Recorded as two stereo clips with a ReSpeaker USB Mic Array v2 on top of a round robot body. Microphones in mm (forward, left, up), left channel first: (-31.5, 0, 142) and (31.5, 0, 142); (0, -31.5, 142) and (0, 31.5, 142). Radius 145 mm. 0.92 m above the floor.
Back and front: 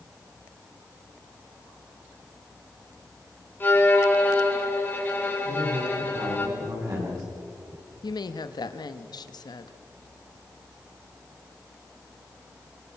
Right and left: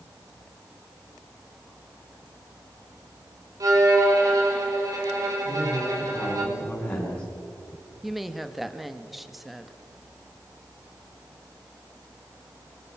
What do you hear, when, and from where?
3.6 s a violin: 120° left, 4 m
5.5 s a man speaking: 20° right, 9.5 m
8.0 s a woman speaking: 175° left, 1.1 m